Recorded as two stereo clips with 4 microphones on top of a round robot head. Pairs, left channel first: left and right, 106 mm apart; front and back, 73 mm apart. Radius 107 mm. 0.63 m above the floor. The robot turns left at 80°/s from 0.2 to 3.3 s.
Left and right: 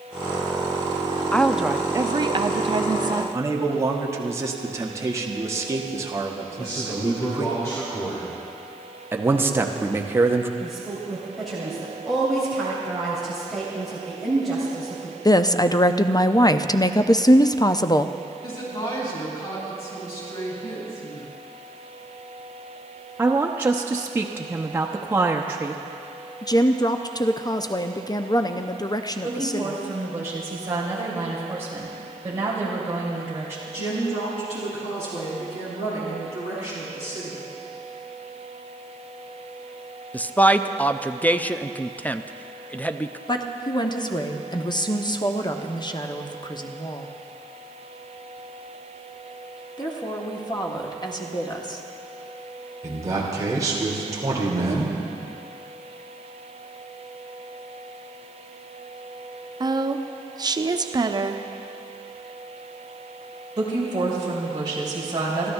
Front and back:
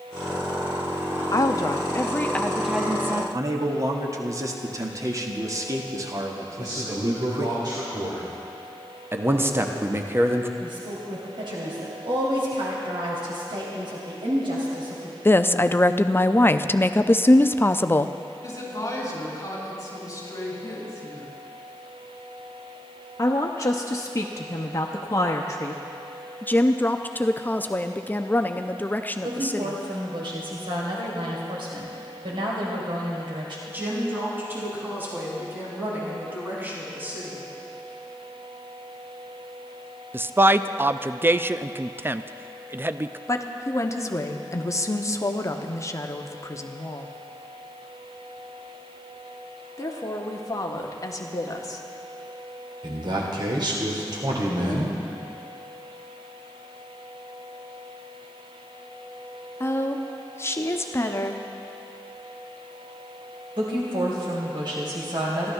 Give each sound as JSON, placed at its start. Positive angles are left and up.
{"t": 1.3, "sound": "a woman speaking", "azimuth_deg": 15, "distance_m": 1.0}
{"t": 3.3, "sound": "a man speaking", "azimuth_deg": -150, "distance_m": 1.7}
{"t": 6.6, "sound": "a man speaking", "azimuth_deg": 155, "distance_m": 3.0}
{"t": 9.1, "sound": "a man speaking", "azimuth_deg": -145, "distance_m": 1.2}
{"t": 10.6, "sound": "a woman speaking", "azimuth_deg": 180, "distance_m": 3.5}
{"t": 15.2, "sound": "a woman speaking", "azimuth_deg": 50, "distance_m": 0.7}
{"t": 18.4, "sound": "a woman speaking", "azimuth_deg": 50, "distance_m": 7.0}
{"t": 23.2, "sound": "a woman speaking", "azimuth_deg": -25, "distance_m": 1.1}
{"t": 26.4, "sound": "a woman speaking", "azimuth_deg": 60, "distance_m": 0.7}
{"t": 29.2, "sound": "a woman speaking", "azimuth_deg": -160, "distance_m": 3.0}
{"t": 33.7, "sound": "a woman speaking", "azimuth_deg": 120, "distance_m": 6.5}
{"t": 40.1, "sound": "a man speaking", "azimuth_deg": 150, "distance_m": 0.6}
{"t": 43.3, "sound": "a woman speaking", "azimuth_deg": 45, "distance_m": 1.3}
{"t": 49.8, "sound": "a woman speaking", "azimuth_deg": 40, "distance_m": 1.7}
{"t": 52.8, "sound": "a man speaking", "azimuth_deg": -150, "distance_m": 2.5}
{"t": 59.6, "sound": "a woman speaking", "azimuth_deg": -45, "distance_m": 1.1}
{"t": 63.6, "sound": "a woman speaking", "azimuth_deg": -145, "distance_m": 3.5}